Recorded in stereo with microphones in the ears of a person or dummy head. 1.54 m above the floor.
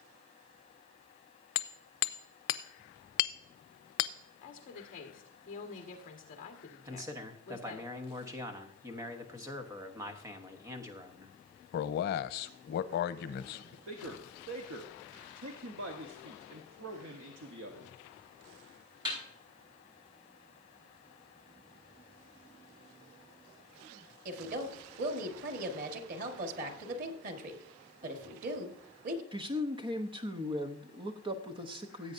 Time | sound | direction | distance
1.6 | hammering | 50° left (ahead or behind) | 0.5 m
4.4 | a woman speaking | 40° left (ahead or behind) | 1.7 m
6.8 | a man speaking | 25° right (ahead or behind) | 1.2 m
11.7 | a man speaking | 60° left (ahead or behind) | 0.7 m
13.9 | a man speaking | 65° right (ahead or behind) | 1.1 m
19.1 | a snare drum | 25° right (ahead or behind) | 4 m
24.2 | a woman speaking | 50° right (ahead or behind) | 1.6 m
29.3 | a man speaking | 30° right (ahead or behind) | 0.9 m